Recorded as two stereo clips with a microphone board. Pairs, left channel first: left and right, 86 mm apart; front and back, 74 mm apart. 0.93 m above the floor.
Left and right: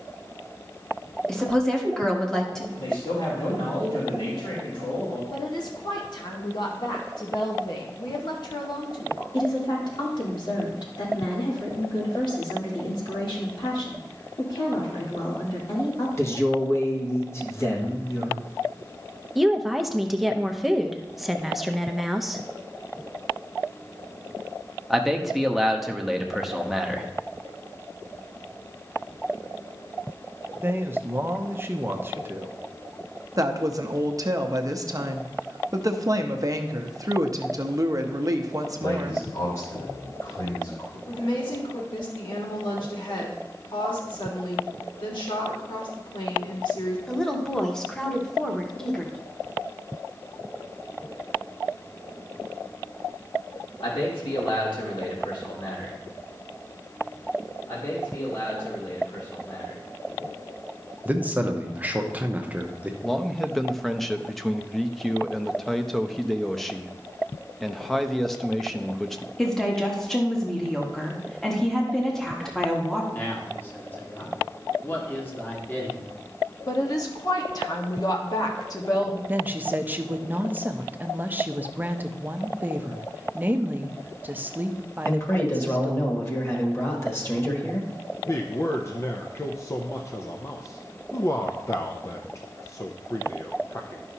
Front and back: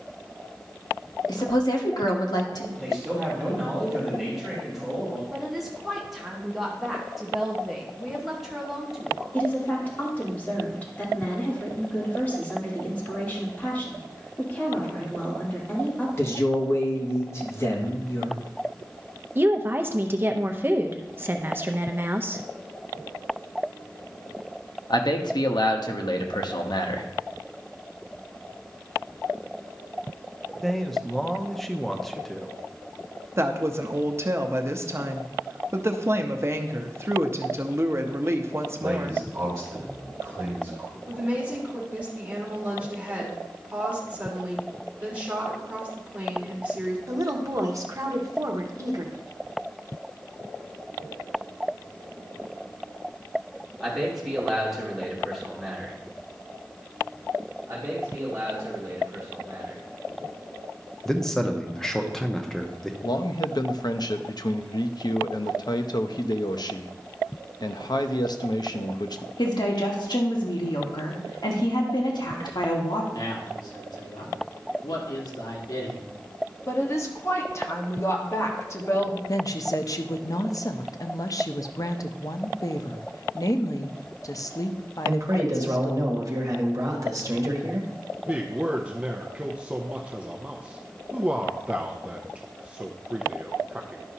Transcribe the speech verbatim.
I suppose every girl would like to. They still have no knowledge of the nature and control of. But it is quite time we got back to Belgrade. We have left her alone too long. It is a fact often observed that men have written good verses under the inspiration of passion, who cannot write well under any other. Does your way lead to them, your... You advised me to get more food, said Master Metamouse. I beg to be allowed to relate a personal matter. Stay as long as she wants you to. That was an old tale by this time, but the flame of anger threw it into lurid relief once more. With amazing quickness, the animal lunged ahead, paused suddenly, then shot across the plain in a series. The little boys crowded forward eagerly. I beg to be allowed to relate a personal matter. I beg to be allowed to relate a personal matter. Then suddenly, a short time after, they... Long had been the friendship between Rikyū and the Taito Hideyoshi, and high the estimation in which... His digestion was mediocre, and he had been attacked by a water... Now, said Takami, what is thy bidding? But it is quite time we got back to Bel... Then she said she would not sell it unless she was granted one favor, namely, to sleep by... And pray does Rolla know of your having brought this stranger here? Big words ne'er killed so much as a mouse. Who art thou that so freely are cracking?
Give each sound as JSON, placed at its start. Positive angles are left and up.
{"t": 1.3, "sound": "a woman speaking", "azimuth_deg": 10, "distance_m": 1.4}
{"t": 2.8, "sound": "a man speaking", "azimuth_deg": 95, "distance_m": 4.0}
{"t": 5.3, "sound": "a woman speaking", "azimuth_deg": 90, "distance_m": 1.0}
{"t": 9.3, "sound": "a woman speaking", "azimuth_deg": 65, "distance_m": 2.5}
{"t": 16.2, "sound": "a man speaking", "azimuth_deg": 40, "distance_m": 1.5}
{"t": 19.4, "sound": "a woman speaking", "azimuth_deg": -175, "distance_m": 0.6}
{"t": 24.9, "sound": "a man speaking", "azimuth_deg": -5, "distance_m": 0.9}
{"t": 30.6, "sound": "a man speaking", "azimuth_deg": -85, "distance_m": 0.7}
{"t": 33.4, "sound": "a woman speaking", "azimuth_deg": -130, "distance_m": 0.8}
{"t": 38.8, "sound": "a man speaking", "azimuth_deg": 120, "distance_m": 3.0}
{"t": 41.1, "sound": "a woman speaking", "azimuth_deg": 110, "distance_m": 2.5}
{"t": 47.1, "sound": "a woman speaking", "azimuth_deg": 170, "distance_m": 1.1}
{"t": 53.8, "sound": "a man speaking", "azimuth_deg": 90, "distance_m": 2.5}
{"t": 57.7, "sound": "a man speaking", "azimuth_deg": 120, "distance_m": 2.0}
{"t": 61.0, "sound": "a man speaking", "azimuth_deg": -70, "distance_m": 0.8}
{"t": 63.0, "sound": "a man speaking", "azimuth_deg": 5, "distance_m": 0.6}
{"t": 69.4, "sound": "a woman speaking", "azimuth_deg": 5, "distance_m": 1.3}
{"t": 73.1, "sound": "a man speaking", "azimuth_deg": 25, "distance_m": 1.8}
{"t": 76.7, "sound": "a woman speaking", "azimuth_deg": 50, "distance_m": 1.3}
{"t": 79.3, "sound": "a woman speaking", "azimuth_deg": -25, "distance_m": 0.6}
{"t": 85.0, "sound": "a man speaking", "azimuth_deg": 145, "distance_m": 1.6}
{"t": 88.3, "sound": "a man speaking", "azimuth_deg": 115, "distance_m": 0.6}